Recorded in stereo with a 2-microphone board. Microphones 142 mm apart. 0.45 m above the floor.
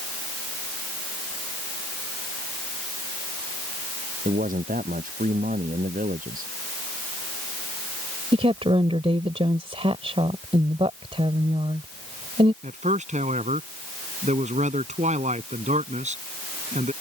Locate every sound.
4.2 s a man speaking: 70° right (ahead or behind); by 6.5 s 80° right
8.3 s a woman speaking: 45° right (ahead or behind)
12.6 s a man speaking: 55° right (ahead or behind)